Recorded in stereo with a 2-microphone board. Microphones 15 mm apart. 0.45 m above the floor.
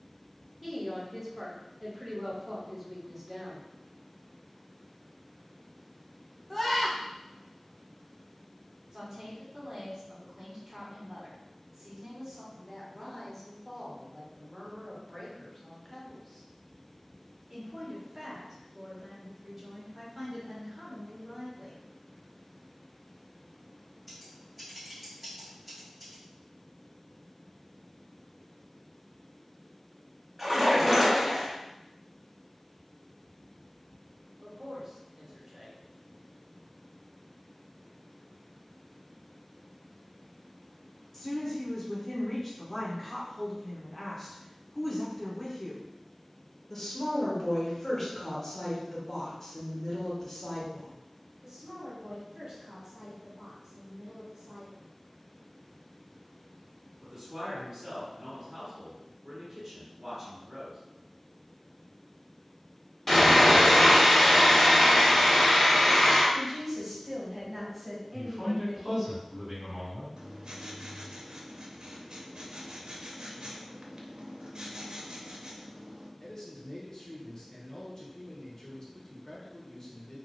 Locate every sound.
0.6 s a woman speaking: 5° left (ahead or behind), 0.8 m
6.5 s a scream: 20° left (ahead or behind), 0.7 m
8.9 s a woman speaking: 25° right (ahead or behind), 1.1 m
12.6 s a woman speaking: 15° left (ahead or behind), 0.9 m
17.5 s a woman speaking: 30° right (ahead or behind), 1.3 m
24.1 s scissors: centre (ahead or behind), 1.8 m
30.4 s a splash: 20° right (ahead or behind), 1.2 m
34.4 s a man speaking: 30° right (ahead or behind), 0.8 m
41.1 s a woman speaking: 20° left (ahead or behind), 0.8 m
46.7 s a woman speaking: 25° left (ahead or behind), 1.0 m
51.4 s a woman speaking: 40° right (ahead or behind), 1.8 m
57.0 s a man speaking: 30° right (ahead or behind), 1.6 m
63.1 s sawing: 20° left (ahead or behind), 1.4 m
66.3 s a woman speaking: 20° right (ahead or behind), 1.6 m
68.1 s a man speaking: 15° right (ahead or behind), 1.9 m
70.2 s writing: 65° right (ahead or behind), 0.5 m
76.2 s a man speaking: 40° left (ahead or behind), 1.0 m